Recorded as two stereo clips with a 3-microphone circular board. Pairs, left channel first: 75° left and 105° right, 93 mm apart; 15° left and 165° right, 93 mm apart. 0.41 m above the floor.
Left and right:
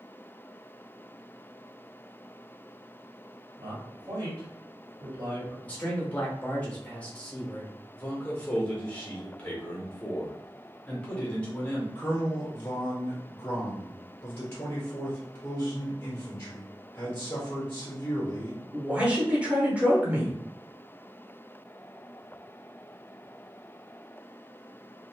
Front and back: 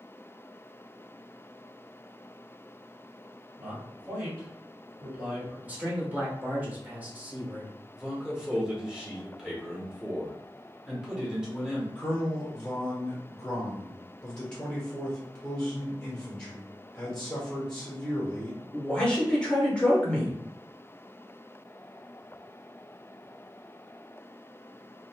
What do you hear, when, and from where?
3.6 s a man speaking: 95° right, 1.7 m
5.6 s a man speaking: 135° left, 1.0 m
8.0 s a man speaking: 125° left, 1.0 m
11.9 s a man speaking: 80° left, 0.8 m
18.7 s a man speaking: 50° right, 0.8 m